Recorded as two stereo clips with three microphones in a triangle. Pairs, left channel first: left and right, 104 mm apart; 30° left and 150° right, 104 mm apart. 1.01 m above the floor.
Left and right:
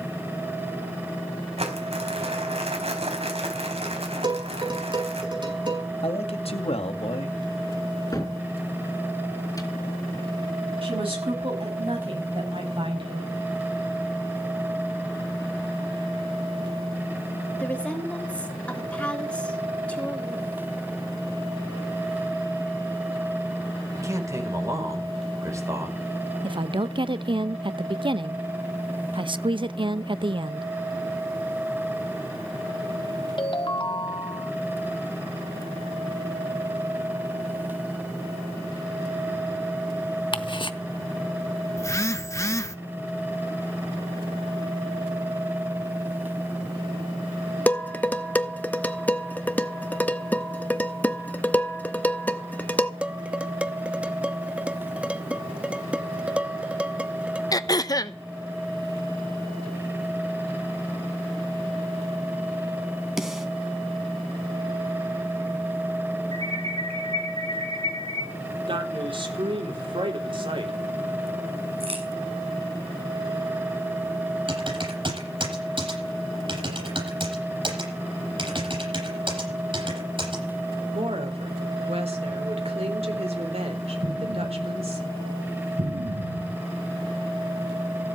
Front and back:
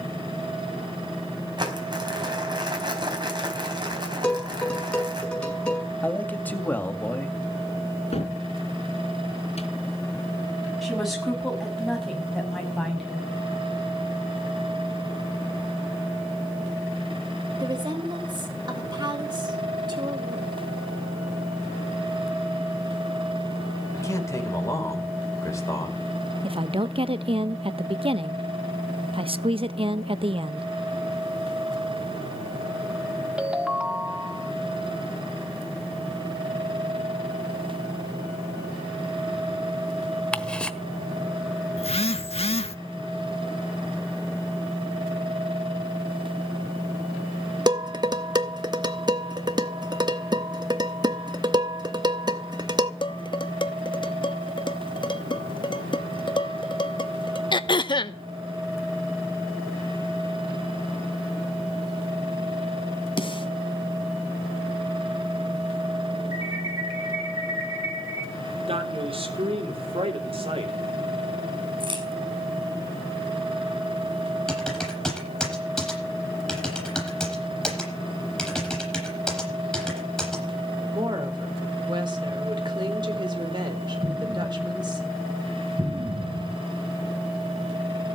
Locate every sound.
1.6 s crumpling: 105° right, 4 m
4.2 s dishes clattering: 50° right, 6.5 m
6.0 s a man speaking: 105° left, 1.9 m
8.1 s a cupboard door: 35° left, 4 m
10.8 s a woman speaking: 60° right, 6.5 m
17.6 s a woman speaking: 165° left, 3 m
23.9 s a man speaking: 30° right, 4.5 m
26.4 s a woman speaking: 125° right, 0.7 m
33.4 s a ringtone: 130° left, 1.5 m
40.3 s ticking: 110° left, 1.0 m
41.8 s a phone buzzing: 30° left, 1.1 m
47.7 s dishes clattering: 165° left, 1.0 m
53.0 s dishes clattering: 10° right, 1.0 m
57.5 s throat clearing: 50° left, 0.8 m
63.2 s a snare drum: 5° right, 2.5 m
66.3 s an alarm: 90° right, 6 m
68.7 s a man speaking: 125° right, 3 m
71.8 s a crack: 110° right, 6 m
74.5 s typing on a keyboard: 55° right, 9 m
80.9 s a woman speaking: 105° right, 3.5 m
84.0 s an explosion: 100° right, 3 m